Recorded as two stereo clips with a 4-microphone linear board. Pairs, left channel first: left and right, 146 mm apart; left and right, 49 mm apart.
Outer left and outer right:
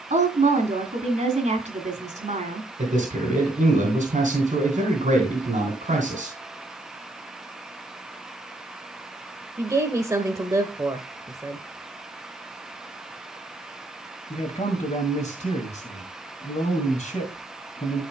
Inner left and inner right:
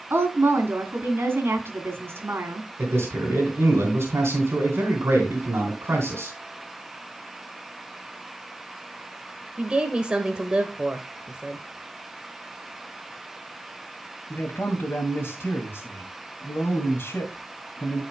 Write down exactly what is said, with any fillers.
Oh, tomorrow, York will be nosing after the business tomorrow. But this period, England was passing through a very grave economic crisis. You gave me something to live for, he said. It had come to them mysteriously, alone in ship, from an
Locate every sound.
0.1 s a woman speaking: 55° right (ahead or behind), 2.5 m
2.8 s a man speaking: 50° right (ahead or behind), 3 m
9.6 s a woman speaking: 20° right (ahead or behind), 1.1 m
14.3 s a man speaking: 55° left (ahead or behind), 2.5 m